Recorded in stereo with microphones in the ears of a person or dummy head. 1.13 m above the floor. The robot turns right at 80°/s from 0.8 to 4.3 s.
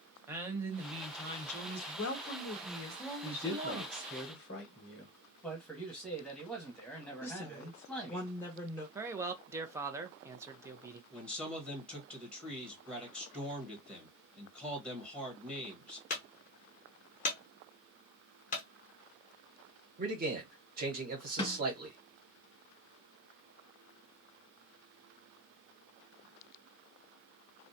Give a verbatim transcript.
And in the meantime, Jonas welcomed with me as long as he did not care to frighten you. But for you to say that he wasn't there and never had been, like... One never knows. Very well, dear father, answered the obedient. When some of them took to the trees, Braddock stormed at them and called them hard names. Read again, changing emphasis slightly.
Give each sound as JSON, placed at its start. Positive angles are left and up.
{"t": 0.3, "sound": "a woman speaking", "azimuth_deg": -15, "distance_m": 0.9}
{"t": 3.2, "sound": "a man speaking", "azimuth_deg": 10, "distance_m": 0.9}
{"t": 5.4, "sound": "a man speaking", "side_deg": 0, "distance_m": 0.8}
{"t": 7.2, "sound": "a woman speaking", "side_deg": 10, "distance_m": 0.7}
{"t": 8.9, "sound": "a man speaking", "side_deg": -15, "distance_m": 0.5}
{"t": 11.1, "sound": "a man speaking", "side_deg": 5, "distance_m": 1.4}
{"t": 16.1, "sound": "a clunk", "side_deg": 40, "distance_m": 0.8}
{"t": 20.0, "sound": "a man speaking", "side_deg": -45, "distance_m": 1.0}
{"t": 21.4, "sound": "a snare drum", "side_deg": 20, "distance_m": 0.6}